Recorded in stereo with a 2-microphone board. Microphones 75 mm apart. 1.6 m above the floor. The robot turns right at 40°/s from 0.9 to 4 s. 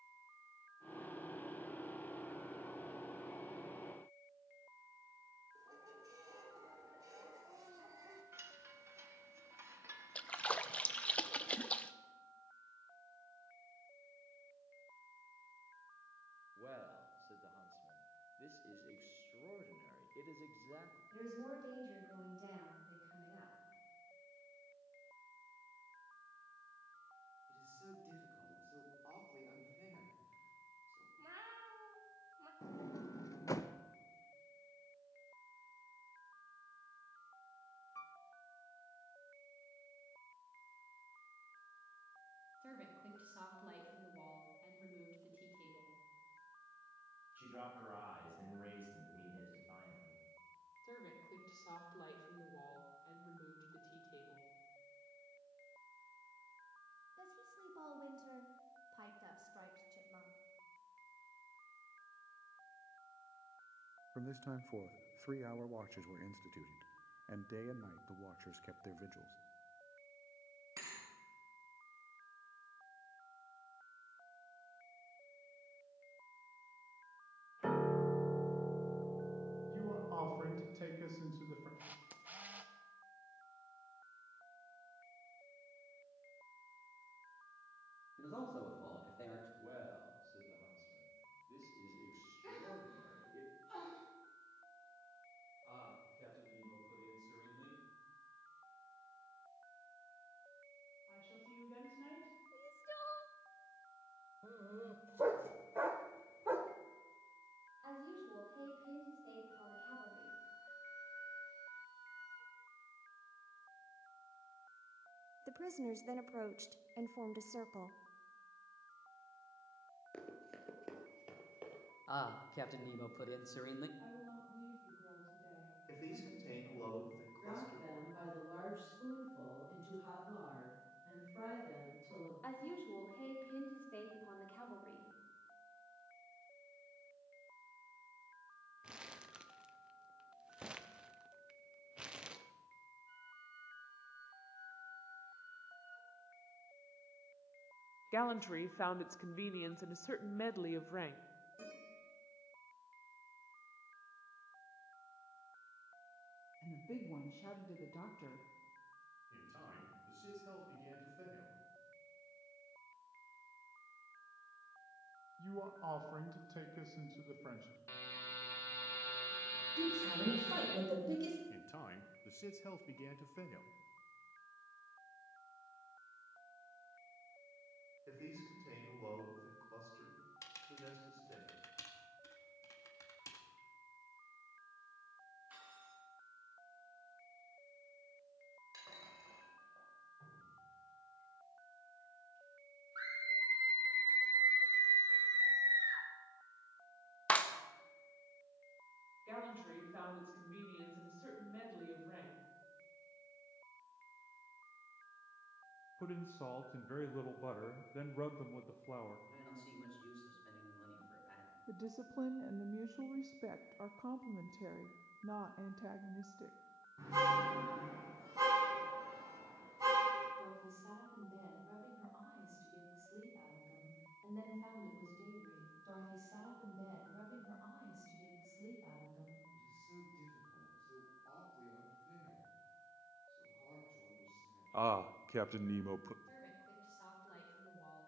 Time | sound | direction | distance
5.5 | a squeak | 60° right (ahead or behind) | 2.5 m
8.3 | a chime | 40° right (ahead or behind) | 1.2 m
10.2 | a splash | 20° left (ahead or behind) | 0.7 m
16.6 | a man speaking | 35° right (ahead or behind) | 1.5 m
21.1 | a woman speaking | 85° right | 7 m
27.5 | a man speaking | 30° right (ahead or behind) | 4.5 m
31.2 | a cat meowing | 55° right (ahead or behind) | 1.9 m
32.6 | a sliding door | 50° left (ahead or behind) | 0.6 m
38.0 | a piano | 50° left (ahead or behind) | 1.3 m
42.6 | a woman speaking | 25° right (ahead or behind) | 3.5 m
47.4 | a man speaking | 25° right (ahead or behind) | 9 m
50.8 | a woman speaking | 80° left | 4 m
57.2 | a woman speaking | 85° right | 2.5 m
64.2 | a man speaking | 40° right (ahead or behind) | 0.5 m
70.8 | a thud | 50° right (ahead or behind) | 4.5 m
77.6 | a piano | centre (ahead or behind) | 1.4 m
79.7 | a man speaking | 60° right (ahead or behind) | 3 m
81.8 | a camera shutter | 25° right (ahead or behind) | 0.9 m
88.2 | a man speaking | 30° left (ahead or behind) | 3 m
89.6 | a man speaking | 50° right (ahead or behind) | 4.5 m
92.4 | a gasp | 10° left (ahead or behind) | 5 m
95.6 | a man speaking | 80° right | 8 m
101.1 | a woman speaking | 30° left (ahead or behind) | 5.5 m
102.5 | crying | 35° left (ahead or behind) | 0.6 m
104.4 | a dog barking | 35° right (ahead or behind) | 1.5 m
107.8 | a woman speaking | 85° right | 9.5 m
109.5 | a flute | 65° left (ahead or behind) | 2.5 m
115.5 | a woman speaking | 45° right (ahead or behind) | 0.5 m
120.1 | running footsteps | 15° left (ahead or behind) | 1.9 m
122.1 | a man speaking | 55° left (ahead or behind) | 1.3 m
124.0 | a woman speaking | 85° right | 8.5 m
125.9 | a man speaking | 50° left (ahead or behind) | 5.5 m
127.4 | a woman speaking | 45° right (ahead or behind) | 8.5 m
132.4 | a woman speaking | 25° left (ahead or behind) | 4 m
138.8 | crumpling | 15° right (ahead or behind) | 0.8 m
143.1 | a flute | 25° left (ahead or behind) | 7.5 m
148.1 | a woman speaking | 40° left (ahead or behind) | 0.6 m
151.6 | a guitar | 35° right (ahead or behind) | 4.5 m
156.6 | a woman speaking | 40° left (ahead or behind) | 1.1 m
159.3 | a man speaking | 50° right (ahead or behind) | 6.5 m
165.4 | a man speaking | 65° right (ahead or behind) | 1.8 m
167.9 | a buzzer | 40° left (ahead or behind) | 1.7 m
169.8 | a woman speaking | 75° right (ahead or behind) | 3.5 m
171.5 | a man speaking | 40° left (ahead or behind) | 0.9 m
178.1 | a man speaking | 45° right (ahead or behind) | 6.5 m
180.4 | typing on a keyboard | 45° left (ahead or behind) | 1.8 m
185.5 | cutlery clinking | 25° right (ahead or behind) | 9.5 m
188.7 | dishes clattering | 60° right (ahead or behind) | 5.5 m
190.2 | dripping | 35° left (ahead or behind) | 7.5 m
192.9 | a scream | 85° right | 5.5 m
197.3 | a clap | 20° left (ahead or behind) | 1.3 m
199.3 | a woman speaking | 30° right (ahead or behind) | 9 m
206.0 | a man speaking | 30° left (ahead or behind) | 0.9 m
209.3 | a man speaking | 10° left (ahead or behind) | 7 m
211.7 | a woman speaking | 60° right (ahead or behind) | 0.6 m
217.0 | a car horn | 55° right (ahead or behind) | 6 m
220.4 | a woman speaking | 45° right (ahead or behind) | 6 m
225.8 | a woman speaking | 55° right (ahead or behind) | 8.5 m
229.5 | a man speaking | 15° left (ahead or behind) | 4.5 m
234.7 | a man speaking | 45° right (ahead or behind) | 0.5 m
236.2 | a woman speaking | 20° left (ahead or behind) | 6 m